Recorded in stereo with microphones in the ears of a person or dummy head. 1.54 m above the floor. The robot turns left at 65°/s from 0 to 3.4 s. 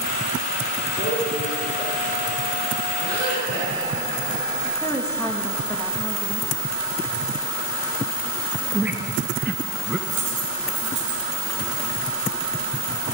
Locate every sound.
0.9 s a man speaking: 55° left (ahead or behind), 4.5 m; by 2.6 s 50° right (ahead or behind), 4.5 m
3.0 s laughter: 90° right, 7.5 m; by 4.7 s 60° right (ahead or behind), 7.5 m
4.8 s a woman speaking: 10° left (ahead or behind), 1.9 m
8.7 s a squeak: 10° right (ahead or behind), 0.8 m
10.1 s a dropped coin: 65° right (ahead or behind), 6 m